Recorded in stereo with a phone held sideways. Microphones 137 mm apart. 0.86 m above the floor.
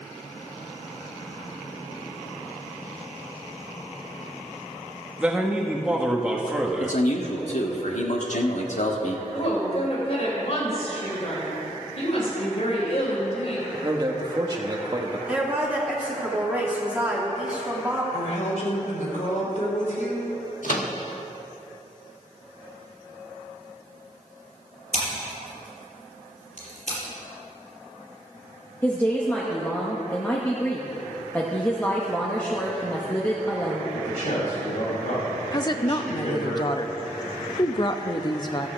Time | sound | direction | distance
5.2 | a man speaking | 10° right (ahead or behind) | 1.6 m
6.8 | a man speaking | 60° left (ahead or behind) | 1.4 m
9.3 | a woman speaking | 50° left (ahead or behind) | 3 m
13.7 | a man speaking | 30° right (ahead or behind) | 1.2 m
15.3 | a woman speaking | 10° right (ahead or behind) | 2 m
18.1 | a woman speaking | 65° left (ahead or behind) | 3.5 m
20.6 | a microwave | 75° left (ahead or behind) | 1.1 m
24.9 | scissors | 60° left (ahead or behind) | 4.5 m
28.8 | a woman speaking | 15° left (ahead or behind) | 1.1 m
33.9 | a man speaking | 70° left (ahead or behind) | 4.5 m
35.5 | a woman speaking | 30° left (ahead or behind) | 0.6 m